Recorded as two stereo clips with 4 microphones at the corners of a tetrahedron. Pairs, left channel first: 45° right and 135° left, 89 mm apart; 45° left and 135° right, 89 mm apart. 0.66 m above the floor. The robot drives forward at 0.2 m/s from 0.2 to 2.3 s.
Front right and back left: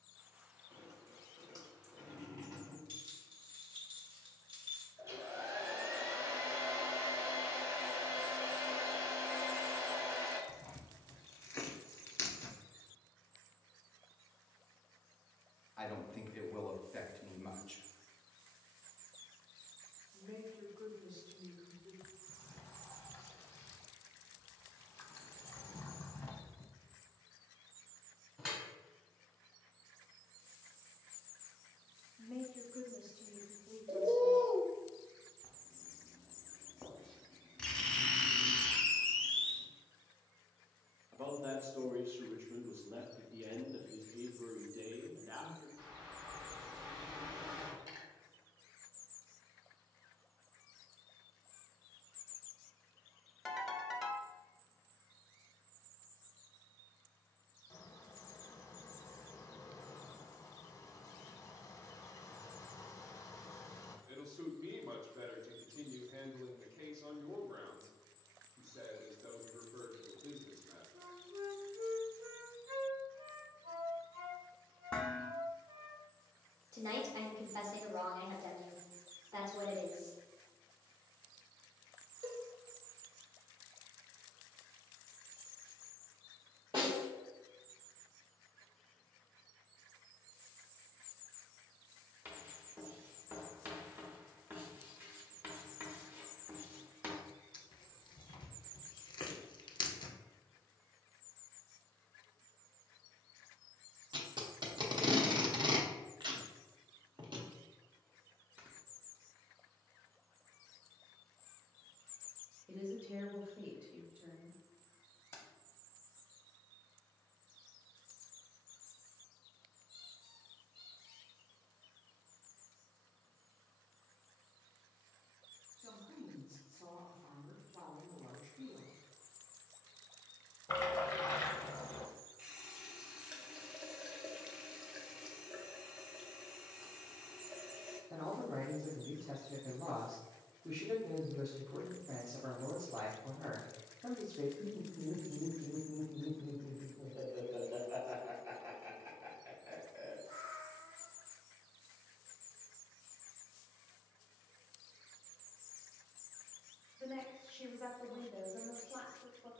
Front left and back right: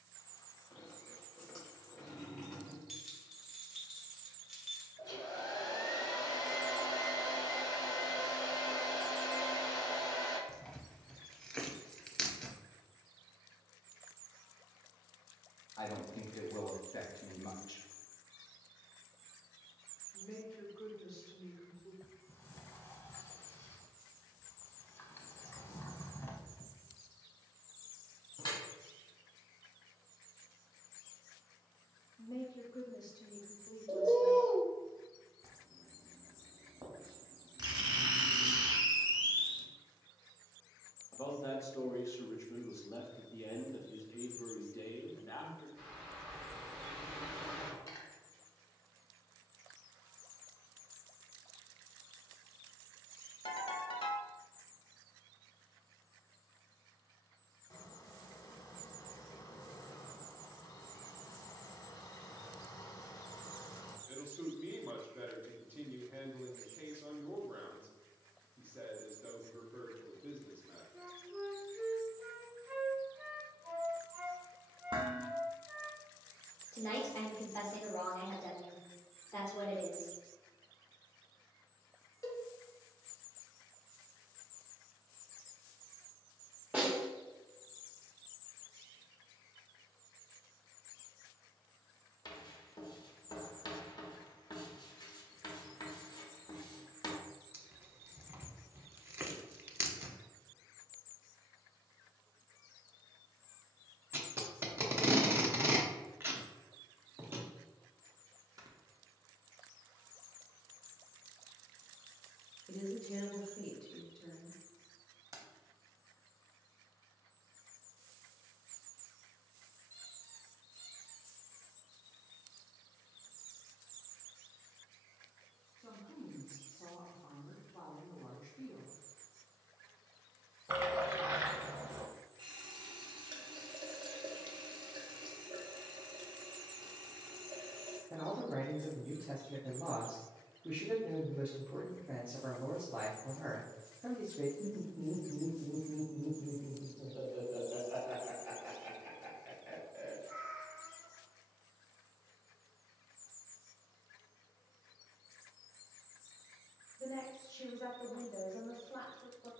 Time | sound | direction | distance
0.7 | dripping | 115° left | 1.6 m
2.9 | keys jangling | 140° left | 0.9 m
5.0 | a hair dryer | 80° left | 1.1 m
10.5 | tearing paper | 30° right | 0.6 m
15.8 | a man speaking | 35° left | 0.8 m
20.1 | a woman speaking | 130° left | 2.0 m
22.0 | a sliding door | straight ahead | 0.6 m
28.4 | dripping | 50° left | 1.3 m
32.2 | a woman speaking | 60° left | 0.9 m
33.9 | a bird | 145° left | 0.7 m
35.4 | writing | 125° right | 0.9 m
41.1 | a man speaking | 85° left | 0.8 m
45.8 | a bird | 135° left | 1.8 m
47.8 | cutlery clinking | 95° left | 0.8 m
53.5 | a ringtone | 45° left | 0.7 m
57.7 | a squeak | 5° left | 0.5 m
64.1 | a man speaking | 160° left | 0.9 m
70.9 | a flute | 155° left | 0.7 m
74.9 | dishes clattering | 125° right | 0.8 m
76.7 | a woman speaking | 110° left | 1.4 m
82.2 | a cowbell | 95° left | 0.8 m
86.7 | a snare drum | 150° left | 1.5 m
92.2 | writing | 75° left | 0.8 m
97.5 | tearing paper | 75° right | 0.5 m
104.1 | tape being pulled | 160° left | 0.6 m
108.6 | snoring | 165° right | 0.7 m
112.7 | a woman speaking | 115° left | 1.1 m
115.3 | keys jangling | 95° right | 0.7 m
119.9 | a squeak | 110° left | 1.3 m
125.8 | a woman speaking | 105° left | 1.1 m
130.7 | a splash | 90° right | 0.6 m
132.4 | a running tap | 145° right | 0.6 m
138.1 | a man speaking | 155° left | 0.9 m
144.6 | laughter | 170° left | 1.4 m
150.2 | a cat meowing | 150° left | 1.7 m
157.0 | a woman speaking | 60° left | 1.3 m